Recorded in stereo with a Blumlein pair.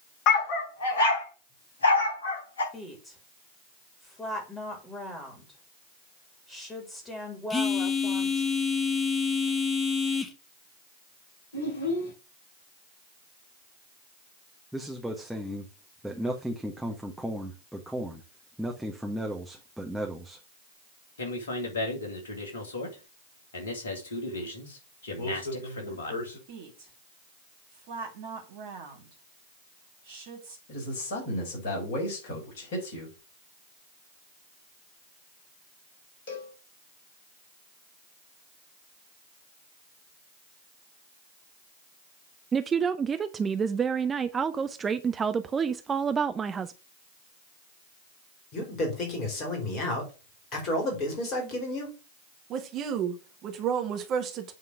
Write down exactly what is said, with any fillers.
Feet flat, not round. Should stand well up on. This is but saying that nothing can come from corn but corn, nothing from nettles but nettles. Can we find a better than the traditional sort? And this has two divisions, gymnastic for the body. Feet flat, not round. Should. It is the suddenness of that waistcoat which hits you. And if you don't give it to me this very night, I'll go straight and tell the police all about my husband. You haven't been thinking of selling me out, after all the business I've given you? With you, which Rome was first to...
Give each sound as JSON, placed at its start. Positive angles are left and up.
{"t": 0.3, "sound": "a dog barking", "azimuth_deg": 40, "distance_m": 1.4}
{"t": 2.7, "sound": "a woman speaking", "azimuth_deg": 15, "distance_m": 2.5}
{"t": 7.5, "sound": "a phone buzzing", "azimuth_deg": 15, "distance_m": 1.0}
{"t": 11.5, "sound": "a child speaking", "azimuth_deg": 60, "distance_m": 4.0}
{"t": 14.7, "sound": "a man speaking", "azimuth_deg": 0, "distance_m": 1.3}
{"t": 21.2, "sound": "a man speaking", "azimuth_deg": 65, "distance_m": 2.5}
{"t": 25.1, "sound": "a man speaking", "azimuth_deg": 60, "distance_m": 4.5}
{"t": 26.5, "sound": "a woman speaking", "azimuth_deg": -45, "distance_m": 2.5}
{"t": 30.7, "sound": "a man speaking", "azimuth_deg": 55, "distance_m": 4.5}
{"t": 36.3, "sound": "a cowbell", "azimuth_deg": 55, "distance_m": 4.0}
{"t": 42.5, "sound": "a woman speaking", "azimuth_deg": -20, "distance_m": 0.6}
{"t": 48.5, "sound": "a man speaking", "azimuth_deg": 35, "distance_m": 3.5}
{"t": 52.5, "sound": "a woman speaking", "azimuth_deg": -35, "distance_m": 1.6}